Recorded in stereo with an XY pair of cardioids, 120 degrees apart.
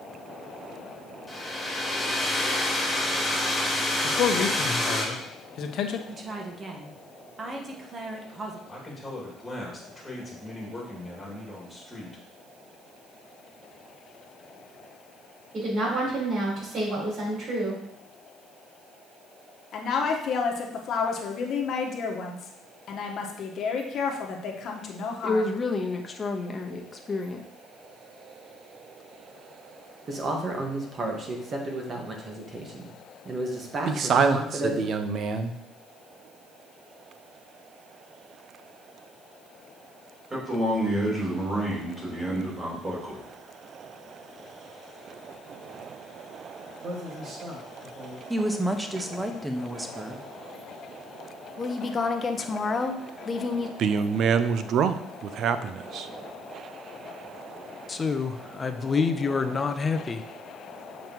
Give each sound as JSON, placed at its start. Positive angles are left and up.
{"t": 1.3, "sound": "a hair dryer", "azimuth_deg": 5, "distance_m": 2.5}
{"t": 4.0, "sound": "a man speaking", "azimuth_deg": 60, "distance_m": 0.9}
{"t": 6.1, "sound": "a woman speaking", "azimuth_deg": -35, "distance_m": 1.3}
{"t": 8.7, "sound": "a man speaking", "azimuth_deg": 10, "distance_m": 2.5}
{"t": 15.5, "sound": "a woman speaking", "azimuth_deg": -50, "distance_m": 4.0}
{"t": 19.7, "sound": "a woman speaking", "azimuth_deg": 55, "distance_m": 1.2}
{"t": 25.2, "sound": "a woman speaking", "azimuth_deg": 25, "distance_m": 1.1}
{"t": 30.1, "sound": "a man speaking", "azimuth_deg": -40, "distance_m": 1.5}
{"t": 33.9, "sound": "a man speaking", "azimuth_deg": -55, "distance_m": 0.8}
{"t": 40.3, "sound": "a man speaking", "azimuth_deg": -25, "distance_m": 3.5}
{"t": 46.8, "sound": "a man speaking", "azimuth_deg": -50, "distance_m": 3.0}
{"t": 48.3, "sound": "a woman speaking", "azimuth_deg": -10, "distance_m": 0.8}
{"t": 51.6, "sound": "a woman speaking", "azimuth_deg": 25, "distance_m": 0.8}
{"t": 53.8, "sound": "a man speaking", "azimuth_deg": -60, "distance_m": 0.5}
{"t": 57.9, "sound": "a man speaking", "azimuth_deg": 25, "distance_m": 0.6}